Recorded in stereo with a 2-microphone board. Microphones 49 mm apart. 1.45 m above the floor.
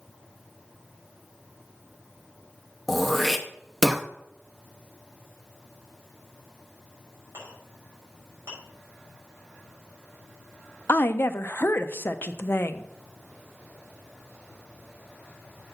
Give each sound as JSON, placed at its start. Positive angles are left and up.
{"t": 2.9, "sound": "throat clearing", "side_deg": 5, "distance_m": 0.9}
{"t": 7.3, "sound": "a clink", "side_deg": -60, "distance_m": 5.0}
{"t": 10.9, "sound": "a woman speaking", "side_deg": 50, "distance_m": 0.6}